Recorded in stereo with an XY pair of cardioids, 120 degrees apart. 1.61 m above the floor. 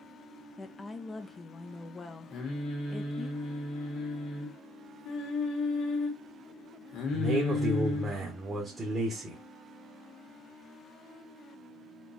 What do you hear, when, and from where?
0.6 s a woman speaking: 25° left, 0.6 m
2.3 s singing: 70° left, 1.5 m
7.1 s a man speaking: 30° right, 1.4 m